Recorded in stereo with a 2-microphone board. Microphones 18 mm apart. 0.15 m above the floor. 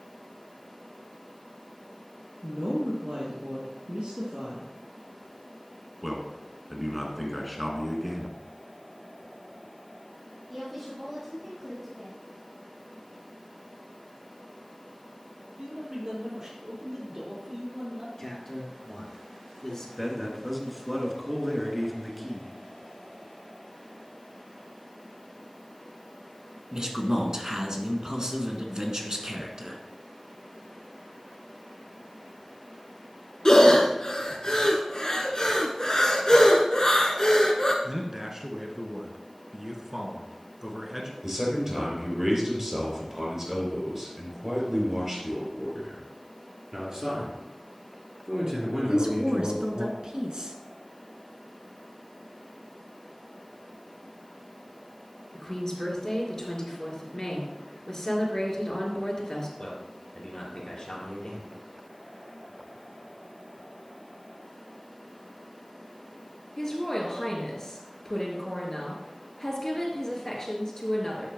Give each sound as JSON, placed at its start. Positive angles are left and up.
{"t": 2.4, "sound": "a woman speaking", "side_deg": -60, "distance_m": 2.5}
{"t": 6.0, "sound": "a man speaking", "side_deg": -5, "distance_m": 1.6}
{"t": 10.5, "sound": "a woman speaking", "side_deg": -5, "distance_m": 3.5}
{"t": 15.6, "sound": "a man speaking", "side_deg": -40, "distance_m": 4.0}
{"t": 18.2, "sound": "a man speaking", "side_deg": 30, "distance_m": 3.0}
{"t": 20.0, "sound": "a man speaking", "side_deg": 0, "distance_m": 2.0}
{"t": 26.7, "sound": "a man speaking", "side_deg": -35, "distance_m": 1.5}
{"t": 33.5, "sound": "breathing", "side_deg": 45, "distance_m": 1.3}
{"t": 37.8, "sound": "a man speaking", "side_deg": -25, "distance_m": 1.5}
{"t": 41.2, "sound": "a man speaking", "side_deg": -25, "distance_m": 4.0}
{"t": 46.7, "sound": "a man speaking", "side_deg": -35, "distance_m": 3.0}
{"t": 48.9, "sound": "a woman speaking", "side_deg": -45, "distance_m": 1.6}
{"t": 55.3, "sound": "a woman speaking", "side_deg": 35, "distance_m": 2.5}
{"t": 59.6, "sound": "a man speaking", "side_deg": 40, "distance_m": 4.0}
{"t": 66.6, "sound": "a woman speaking", "side_deg": 35, "distance_m": 2.5}